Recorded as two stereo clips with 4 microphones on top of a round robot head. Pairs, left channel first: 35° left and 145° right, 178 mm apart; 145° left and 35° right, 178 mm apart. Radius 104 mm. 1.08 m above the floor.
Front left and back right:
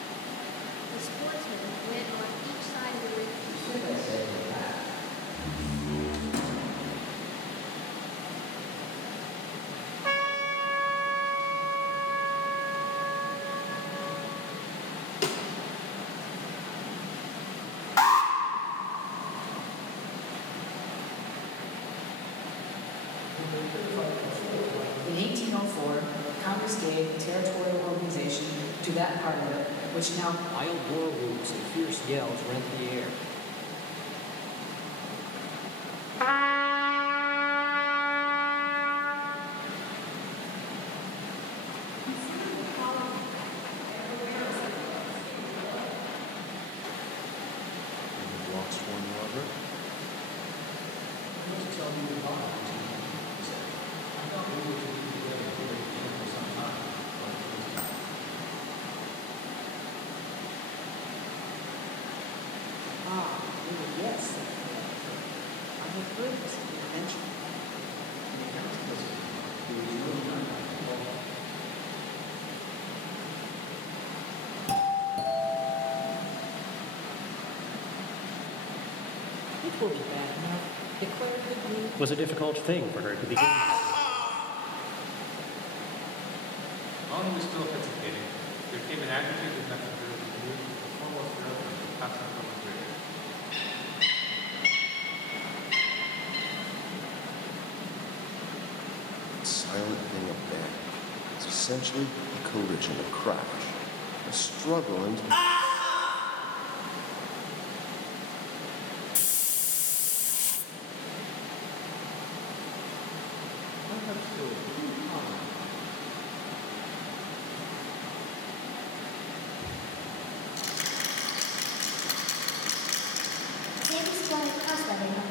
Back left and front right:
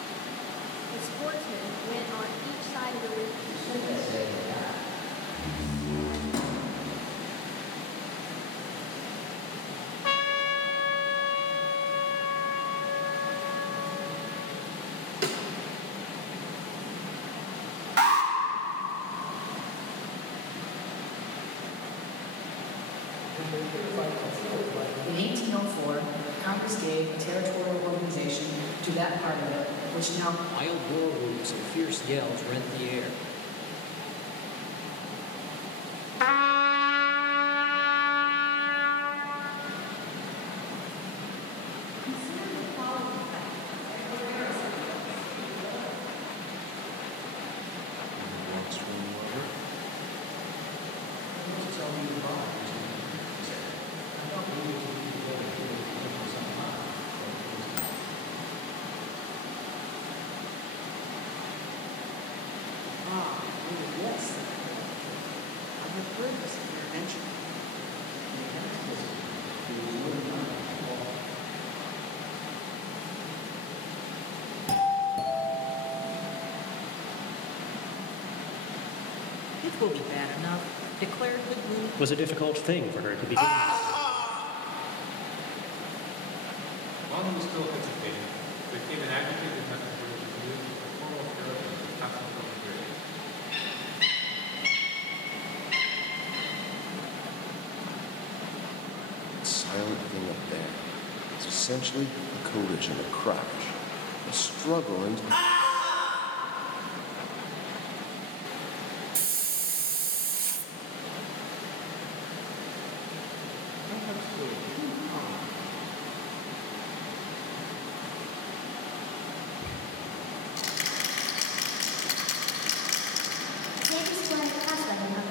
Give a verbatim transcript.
The sportsmen went on each side of the roof to swim. In eighteen oh four, Congress gave a territorial organization to that part of it, which now wild whirlwinds and fierce yells rent the air. Yes, I have heard this mentioned. The accounts who really not involved. It will be bad enough. Declared the blue. It was a difficult thing for her to begin. While he was still participating, there came an agitated messenger who moved to the foremost resident of passing from the grave. Silent thing up there is essentially a collision, a crash, a struggle, and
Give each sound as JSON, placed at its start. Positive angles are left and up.
{"t": 0.9, "sound": "a woman speaking", "azimuth_deg": 65, "distance_m": 1.3}
{"t": 3.4, "sound": "a man speaking", "azimuth_deg": -60, "distance_m": 3.0}
{"t": 5.3, "sound": "a door slam", "azimuth_deg": 75, "distance_m": 1.6}
{"t": 10.0, "sound": "a trumpet", "azimuth_deg": 140, "distance_m": 0.7}
{"t": 15.2, "sound": "a snare drum", "azimuth_deg": -10, "distance_m": 0.9}
{"t": 18.0, "sound": "an alarm", "azimuth_deg": -35, "distance_m": 1.6}
{"t": 23.3, "sound": "a man speaking", "azimuth_deg": 35, "distance_m": 4.5}
{"t": 25.1, "sound": "a man speaking", "azimuth_deg": -40, "distance_m": 2.5}
{"t": 30.5, "sound": "a man speaking", "azimuth_deg": 115, "distance_m": 1.1}
{"t": 36.2, "sound": "a trumpet", "azimuth_deg": 120, "distance_m": 0.8}
{"t": 42.1, "sound": "a woman speaking", "azimuth_deg": 50, "distance_m": 2.0}
{"t": 43.9, "sound": "a woman speaking", "azimuth_deg": -15, "distance_m": 6.0}
{"t": 48.2, "sound": "a man speaking", "azimuth_deg": -35, "distance_m": 0.8}
{"t": 51.3, "sound": "a man speaking", "azimuth_deg": -25, "distance_m": 3.5}
{"t": 57.8, "sound": "a dropped coin", "azimuth_deg": 130, "distance_m": 1.7}
{"t": 63.0, "sound": "a woman speaking", "azimuth_deg": -80, "distance_m": 1.1}
{"t": 68.3, "sound": "a man speaking", "azimuth_deg": 15, "distance_m": 2.5}
{"t": 74.7, "sound": "a doorbell", "azimuth_deg": -95, "distance_m": 1.8}
{"t": 79.6, "sound": "a man speaking", "azimuth_deg": 155, "distance_m": 0.6}
{"t": 82.0, "sound": "a man speaking", "azimuth_deg": 115, "distance_m": 0.8}
{"t": 83.4, "sound": "a scream", "azimuth_deg": 80, "distance_m": 0.8}
{"t": 87.1, "sound": "a man speaking", "azimuth_deg": -55, "distance_m": 2.5}
{"t": 93.5, "sound": "a bird", "azimuth_deg": 40, "distance_m": 5.5}
{"t": 99.4, "sound": "a man speaking", "azimuth_deg": 95, "distance_m": 0.7}
{"t": 105.3, "sound": "a scream", "azimuth_deg": -10, "distance_m": 2.5}
{"t": 109.2, "sound": "a hiss", "azimuth_deg": -5, "distance_m": 0.5}
{"t": 113.9, "sound": "a man speaking", "azimuth_deg": -15, "distance_m": 1.1}
{"t": 119.6, "sound": "ticking", "azimuth_deg": 90, "distance_m": 3.5}
{"t": 123.8, "sound": "a woman speaking", "azimuth_deg": -15, "distance_m": 2.0}